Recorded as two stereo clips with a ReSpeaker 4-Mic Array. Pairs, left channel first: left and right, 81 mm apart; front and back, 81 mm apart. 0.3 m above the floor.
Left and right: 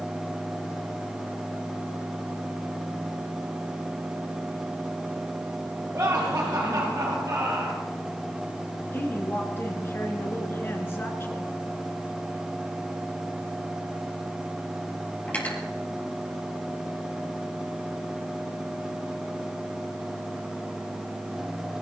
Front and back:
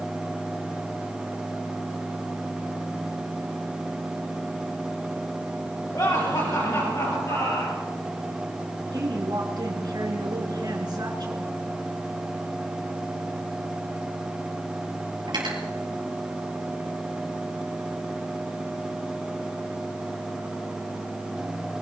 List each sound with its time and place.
5.9 s laughter: 35° right, 5.5 m; by 7.8 s 40° right, 6.5 m
8.9 s a woman speaking: 150° left, 3 m
15.3 s cutlery clinking: 160° left, 3 m